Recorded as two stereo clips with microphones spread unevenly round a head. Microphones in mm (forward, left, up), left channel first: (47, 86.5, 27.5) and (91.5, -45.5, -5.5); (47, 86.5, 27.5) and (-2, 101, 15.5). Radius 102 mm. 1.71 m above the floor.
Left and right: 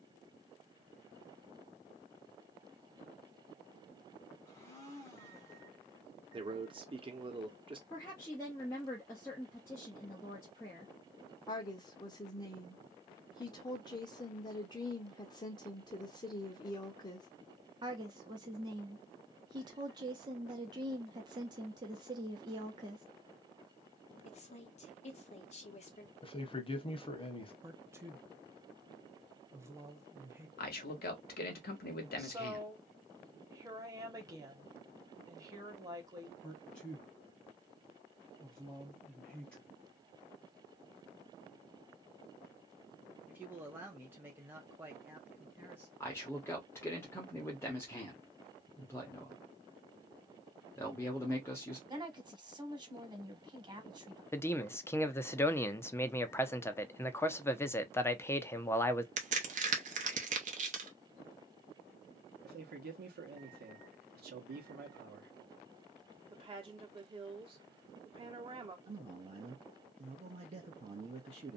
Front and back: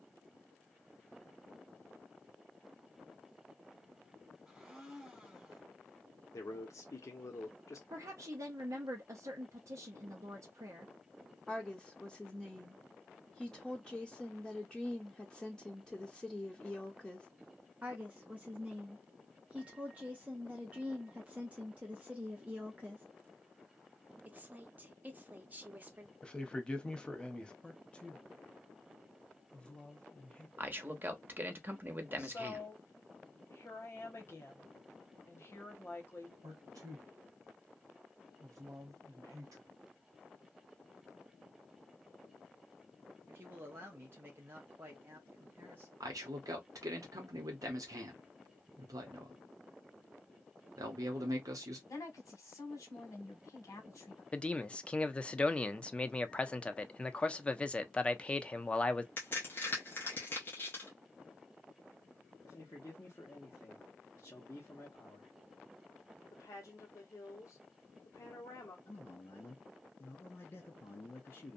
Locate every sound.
4.5 s a blender: 70° left, 1.6 m
6.3 s a man speaking: 15° right, 1.0 m
7.9 s a woman speaking: 170° left, 0.5 m
11.5 s a woman speaking: 60° left, 0.8 m
17.8 s a woman speaking: 125° right, 0.6 m
24.2 s a woman speaking: 100° left, 0.9 m
26.2 s a man speaking: 55° left, 1.0 m
27.6 s a man speaking: 5° left, 0.7 m
30.6 s a man speaking: 110° left, 0.9 m
32.2 s a woman speaking: straight ahead, 1.2 m
36.4 s a man speaking: 170° right, 0.9 m
43.3 s a man speaking: 165° right, 0.6 m
46.0 s a man speaking: straight behind, 0.8 m
51.9 s a woman speaking: 10° right, 1.5 m
54.3 s a man speaking: 45° left, 0.6 m
59.2 s a crack: 40° right, 0.8 m
62.4 s a man speaking: 65° right, 0.8 m
66.3 s a woman speaking: 15° right, 1.0 m
68.9 s a man speaking: 15° right, 0.7 m